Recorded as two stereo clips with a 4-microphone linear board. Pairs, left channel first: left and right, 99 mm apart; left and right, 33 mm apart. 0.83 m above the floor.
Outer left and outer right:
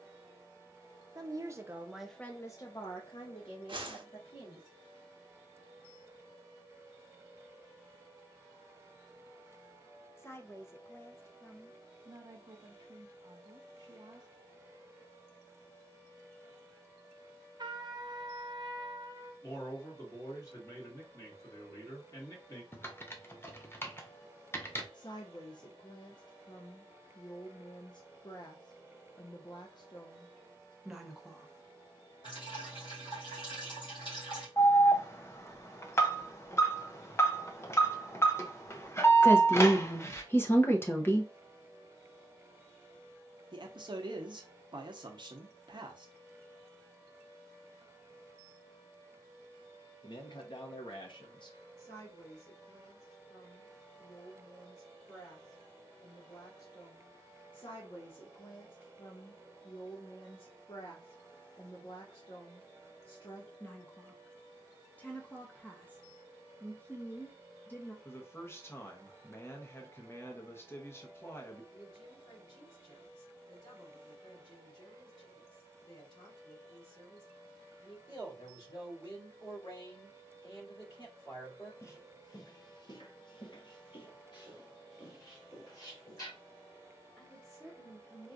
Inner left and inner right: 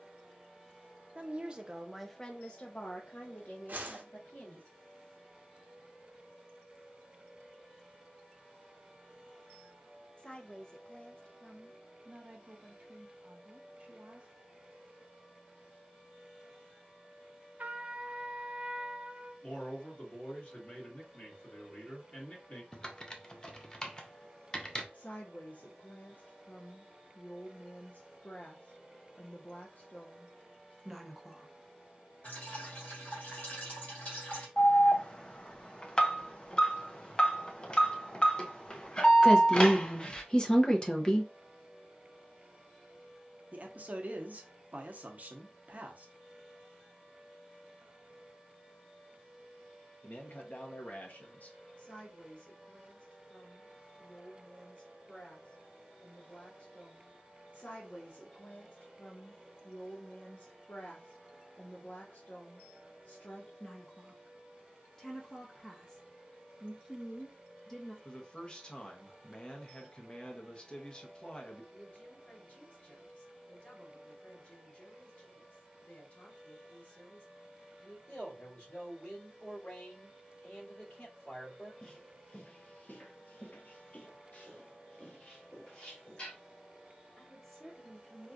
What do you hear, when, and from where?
1.1 s a woman speaking: 40° right (ahead or behind), 0.7 m; by 4.7 s 65° left (ahead or behind), 1.6 m
3.7 s a whoosh: 55° right (ahead or behind), 0.7 m
10.2 s a woman speaking: 25° left (ahead or behind), 0.7 m
12.1 s a woman speaking: 40° right (ahead or behind), 1.1 m
17.6 s a trumpet: 45° right (ahead or behind), 0.5 m
19.4 s a man speaking: 35° left (ahead or behind), 1.8 m
22.7 s typing on a keyboard: 25° left (ahead or behind), 0.7 m
24.9 s a woman speaking: 50° left (ahead or behind), 0.5 m
30.9 s a woman speaking: 5° right (ahead or behind), 0.7 m
32.2 s dripping: 55° left (ahead or behind), 2 m
34.6 s an alarm: 25° left (ahead or behind), 0.6 m
39.2 s a woman speaking: 25° left (ahead or behind), 0.6 m
43.5 s a man speaking: 50° right (ahead or behind), 0.8 m
50.0 s a man speaking: 55° left (ahead or behind), 0.8 m
51.8 s a woman speaking: 40° left (ahead or behind), 2.5 m
57.5 s a woman speaking: 65° left (ahead or behind), 1.1 m
63.6 s a woman speaking: 15° left (ahead or behind), 0.6 m
68.0 s a man speaking: 25° left (ahead or behind), 0.8 m
71.7 s a woman speaking: 45° left (ahead or behind), 3 m
78.1 s a man speaking: 50° left (ahead or behind), 3 m
81.8 s footsteps: 30° left (ahead or behind), 1.2 m; by 86.3 s 35° left (ahead or behind), 2.5 m
87.2 s a woman speaking: 10° left (ahead or behind), 1.1 m